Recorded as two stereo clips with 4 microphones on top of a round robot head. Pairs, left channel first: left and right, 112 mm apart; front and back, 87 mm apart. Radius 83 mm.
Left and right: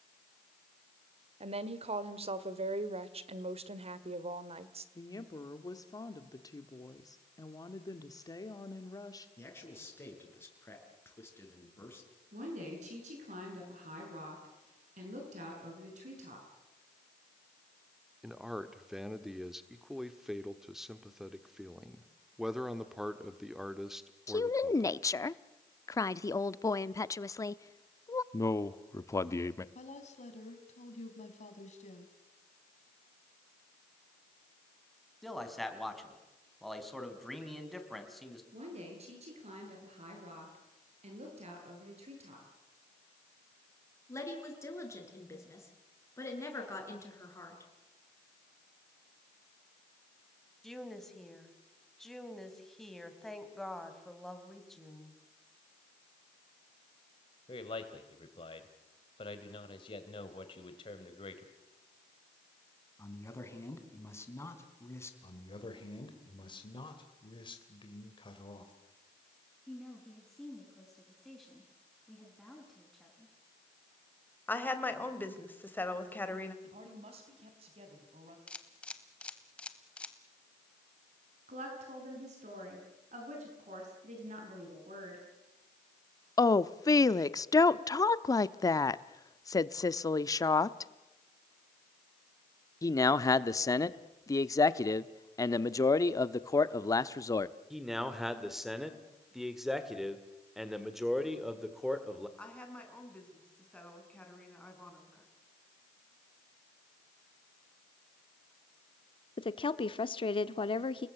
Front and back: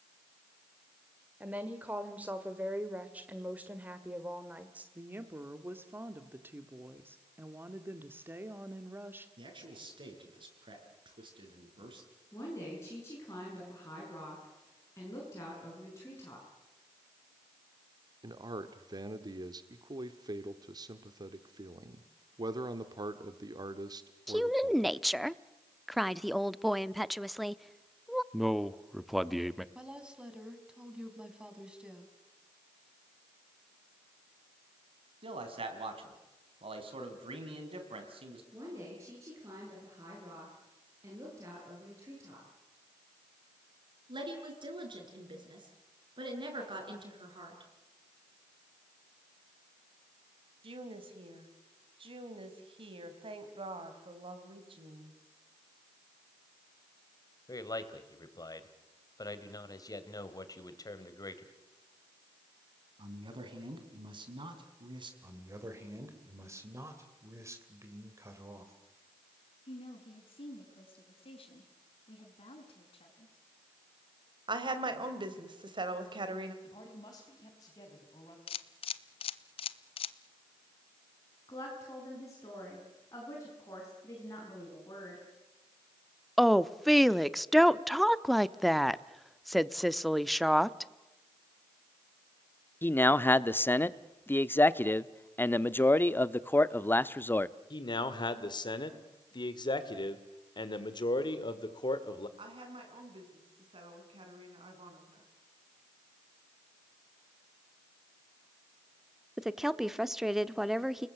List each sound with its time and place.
1.4 s a woman speaking: 105° right, 1.7 m
5.0 s a woman speaking: 125° left, 1.6 m
9.4 s a man speaking: 160° left, 7 m
12.3 s a woman speaking: 70° right, 8 m
18.2 s a man speaking: 175° right, 1.3 m
24.3 s a woman speaking: 90° left, 0.7 m
28.3 s a man speaking: 90° left, 1.0 m
29.8 s a woman speaking: 100° left, 4 m
35.2 s a man speaking: straight behind, 4 m
38.5 s a woman speaking: 115° right, 8 m
44.1 s a woman speaking: 155° left, 7 m
50.6 s a woman speaking: 175° left, 3.5 m
57.5 s a man speaking: 40° left, 2.5 m
63.0 s a man speaking: 155° left, 4 m
65.2 s a man speaking: 130° left, 3 m
69.7 s a woman speaking: straight ahead, 5.5 m
74.5 s a woman speaking: 160° left, 3 m
76.6 s a woman speaking: 55° right, 4.5 m
78.5 s a camera shutter: 5° left, 0.7 m
81.5 s a woman speaking: 65° right, 7 m
86.4 s a woman speaking: 90° left, 0.7 m
92.8 s a man speaking: 50° left, 0.8 m
97.7 s a man speaking: 5° right, 1.9 m
102.4 s a woman speaking: 170° left, 6 m
109.4 s a woman speaking: 95° left, 1.1 m